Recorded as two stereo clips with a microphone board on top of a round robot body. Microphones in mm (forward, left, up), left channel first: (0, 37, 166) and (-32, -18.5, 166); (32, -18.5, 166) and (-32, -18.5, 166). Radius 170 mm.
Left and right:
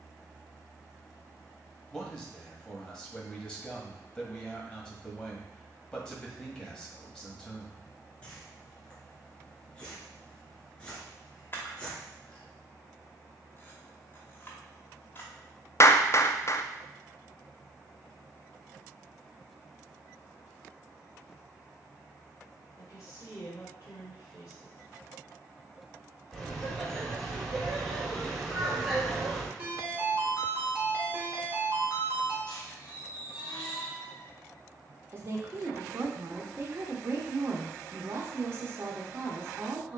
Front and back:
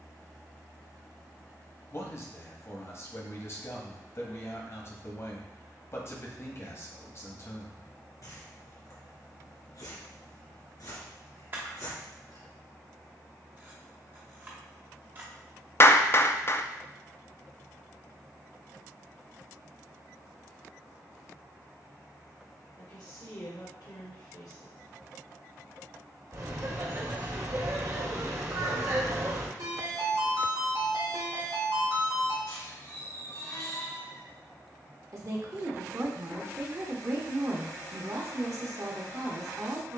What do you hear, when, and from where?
1.9 s a man speaking: 10° right, 1.6 m
8.2 s a whoosh: 5° right, 2.5 m
11.5 s a camera shutter: 120° left, 1.0 m
15.8 s a clap: 35° left, 0.6 m
22.8 s a woman speaking: 15° left, 1.7 m
26.3 s laughter: 145° left, 1.8 m
29.6 s a ringtone: 170° left, 2.5 m
32.5 s a squeak: 40° left, 1.9 m
35.1 s a woman speaking: 165° right, 1.2 m